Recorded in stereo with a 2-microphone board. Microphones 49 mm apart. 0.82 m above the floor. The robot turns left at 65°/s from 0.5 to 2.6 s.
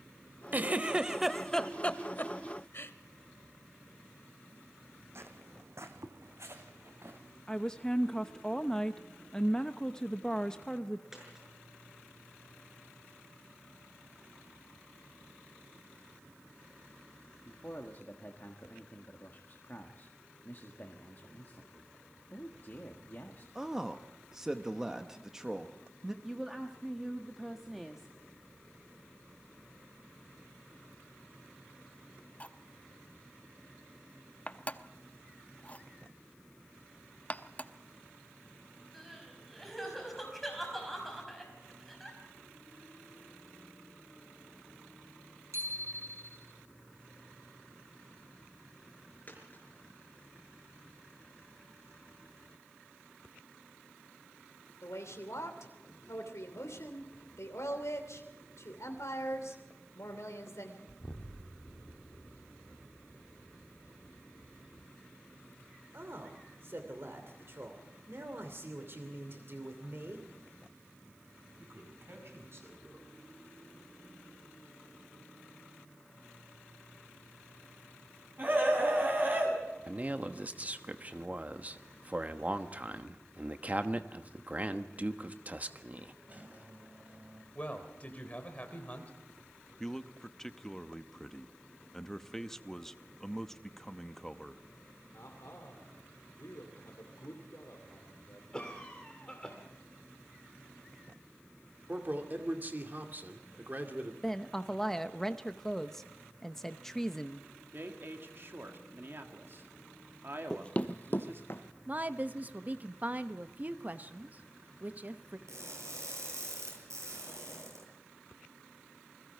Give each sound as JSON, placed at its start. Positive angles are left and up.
{"t": 0.5, "sound": "a giggle", "side_deg": -40, "distance_m": 0.8}
{"t": 5.2, "sound": "footsteps", "side_deg": -60, "distance_m": 1.6}
{"t": 7.5, "sound": "a woman speaking", "side_deg": 15, "distance_m": 0.6}
{"t": 11.1, "sound": "a dropped coin", "side_deg": -10, "distance_m": 6.5}
{"t": 17.4, "sound": "a man speaking", "side_deg": 45, "distance_m": 1.7}
{"t": 23.6, "sound": "a man speaking", "side_deg": -10, "distance_m": 1.0}
{"t": 26.2, "sound": "a woman speaking", "side_deg": -10, "distance_m": 1.1}
{"t": 32.4, "sound": "cutlery clinking", "side_deg": 30, "distance_m": 0.7}
{"t": 38.9, "sound": "crying", "side_deg": 0, "distance_m": 5.0}
{"t": 45.5, "sound": "a bicycle bell", "side_deg": -70, "distance_m": 6.0}
{"t": 49.3, "sound": "a dropped coin", "side_deg": 40, "distance_m": 5.0}
{"t": 54.8, "sound": "a woman speaking", "side_deg": 80, "distance_m": 3.0}
{"t": 60.9, "sound": "an explosion", "side_deg": 25, "distance_m": 1.0}
{"t": 65.9, "sound": "a man speaking", "side_deg": -55, "distance_m": 2.5}
{"t": 71.6, "sound": "a man speaking", "side_deg": -60, "distance_m": 6.0}
{"t": 78.4, "sound": "a scream", "side_deg": -45, "distance_m": 7.5}
{"t": 79.9, "sound": "a man speaking", "side_deg": -30, "distance_m": 1.2}
{"t": 86.2, "sound": "a squeak", "side_deg": -35, "distance_m": 3.0}
{"t": 87.5, "sound": "a man speaking", "side_deg": 30, "distance_m": 3.0}
{"t": 89.8, "sound": "a man speaking", "side_deg": 10, "distance_m": 0.8}
{"t": 95.1, "sound": "a man speaking", "side_deg": 75, "distance_m": 3.0}
{"t": 98.5, "sound": "a cough", "side_deg": 20, "distance_m": 2.5}
{"t": 101.9, "sound": "a man speaking", "side_deg": -40, "distance_m": 2.5}
{"t": 104.2, "sound": "a woman speaking", "side_deg": 10, "distance_m": 0.8}
{"t": 107.7, "sound": "a woman speaking", "side_deg": -50, "distance_m": 2.0}
{"t": 110.5, "sound": "running footsteps", "side_deg": 10, "distance_m": 0.9}
{"t": 111.9, "sound": "a woman speaking", "side_deg": -35, "distance_m": 0.9}
{"t": 115.5, "sound": "crushing", "side_deg": -80, "distance_m": 9.5}